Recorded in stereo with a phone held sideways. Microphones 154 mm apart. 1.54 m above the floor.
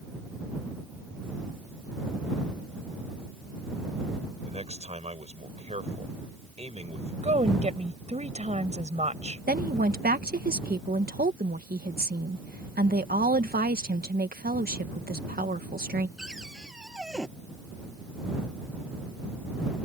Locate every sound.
4.5 s a man speaking: 45° right (ahead or behind)
7.2 s a woman speaking: 45° right (ahead or behind)
9.5 s a woman speaking: 75° right (ahead or behind)
16.2 s a cupboard door: 5° right (ahead or behind)